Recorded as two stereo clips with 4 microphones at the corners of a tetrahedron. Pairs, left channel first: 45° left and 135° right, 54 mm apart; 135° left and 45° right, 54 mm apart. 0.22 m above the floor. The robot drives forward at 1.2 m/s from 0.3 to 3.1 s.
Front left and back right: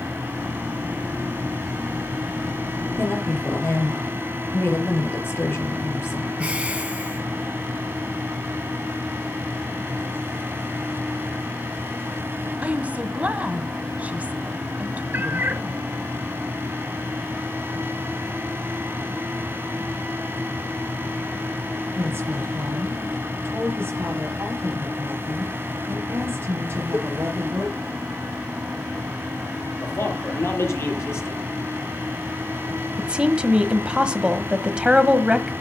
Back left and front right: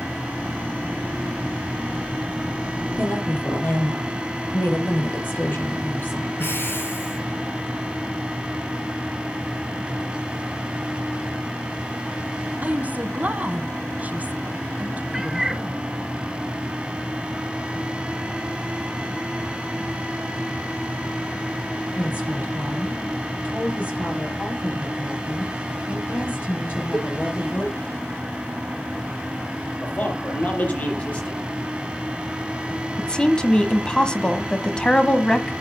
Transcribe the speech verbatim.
They're looking for a landmark. I need a limited excursion on your side. I am so glad, she said, and took it in her. Prince went home, told his father all that had happened, and asked him to have a lovely word. The horror not meant to be existing. It seemed to me impossible that the terrible wreck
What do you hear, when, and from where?
3.0 s a woman speaking: 85° left, 4.5 m
6.4 s breathing: 165° left, 2.5 m
12.6 s a woman speaking: 90° right, 1.3 m
15.1 s a cat meowing: 125° right, 0.8 m
21.9 s a woman speaking: 175° right, 5 m
26.9 s a cowbell: 80° left, 6 m
29.8 s a man speaking: 75° left, 6.5 m
33.0 s a woman speaking: 175° right, 1.2 m